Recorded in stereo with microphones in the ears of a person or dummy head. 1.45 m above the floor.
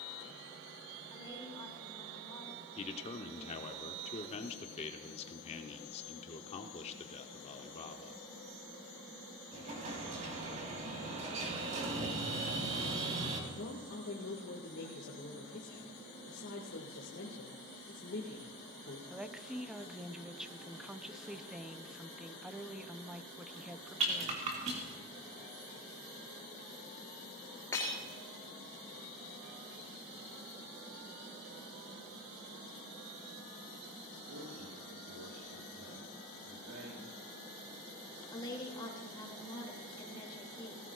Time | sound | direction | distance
1.1 | a woman speaking | 15° left (ahead or behind) | 4.5 m
2.8 | a man speaking | 35° left (ahead or behind) | 0.7 m
9.5 | an explosion | 45° right (ahead or behind) | 3.5 m
13.5 | a woman speaking | 70° left (ahead or behind) | 1.7 m
19.1 | a woman speaking | 5° right (ahead or behind) | 0.5 m
24.0 | a rattle | 35° right (ahead or behind) | 2.5 m
27.7 | breaking glass | 15° left (ahead or behind) | 3 m
34.3 | a man speaking | 90° right | 6.5 m
38.3 | a woman speaking | 25° left (ahead or behind) | 2.5 m